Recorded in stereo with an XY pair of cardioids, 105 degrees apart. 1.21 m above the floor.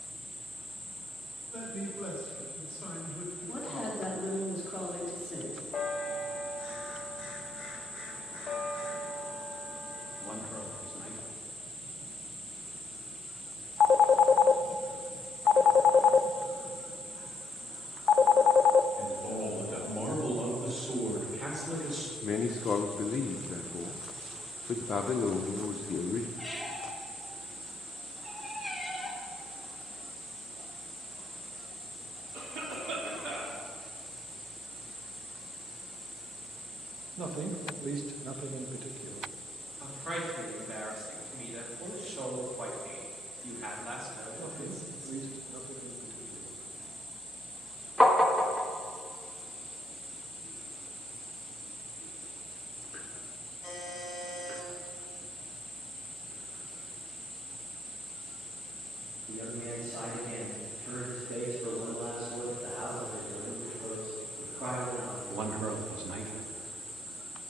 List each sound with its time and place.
1.5 s a man speaking: 5° left, 4 m
3.5 s a woman speaking: 10° left, 2.5 m
5.7 s a bell: 40° left, 1.3 m
10.2 s a man speaking: straight ahead, 2 m
13.8 s a phone ringing: 45° left, 0.5 m
19.0 s a man speaking: 10° right, 3 m
22.2 s a man speaking: 50° left, 0.6 m
26.4 s a squeak: 5° right, 2.0 m
32.3 s a cough: 65° right, 3.5 m
37.2 s a man speaking: 55° right, 1.3 m
39.8 s a man speaking: 25° right, 3 m
44.4 s a man speaking: 65° right, 1.6 m
48.0 s tapping: straight ahead, 1.3 m
53.6 s a buzzer: 45° left, 2.0 m
59.3 s a man speaking: 35° right, 3 m
65.3 s a man speaking: 65° right, 1.5 m